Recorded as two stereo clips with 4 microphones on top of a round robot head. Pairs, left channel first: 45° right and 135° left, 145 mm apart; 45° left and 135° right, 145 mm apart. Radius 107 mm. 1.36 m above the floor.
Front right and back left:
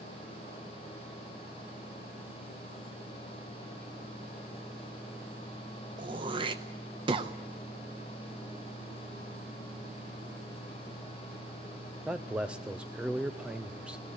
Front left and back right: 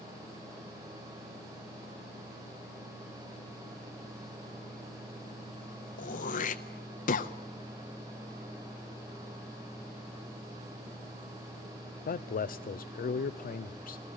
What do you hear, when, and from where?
6.0 s throat clearing: 75° left, 0.6 m
12.1 s a man speaking: 55° left, 0.5 m